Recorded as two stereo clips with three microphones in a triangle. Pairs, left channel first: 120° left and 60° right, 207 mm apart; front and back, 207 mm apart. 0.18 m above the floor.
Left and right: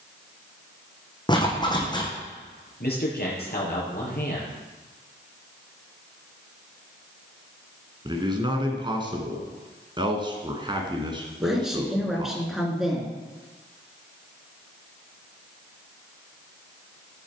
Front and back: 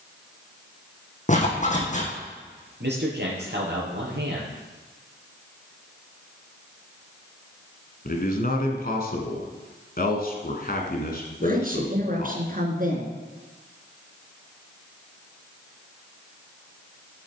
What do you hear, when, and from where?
1.3 s a zipper: 50° left, 2.5 m
2.8 s a man speaking: 155° left, 5 m
8.1 s a man speaking: 5° right, 1.8 m
11.4 s a woman speaking: 150° right, 3 m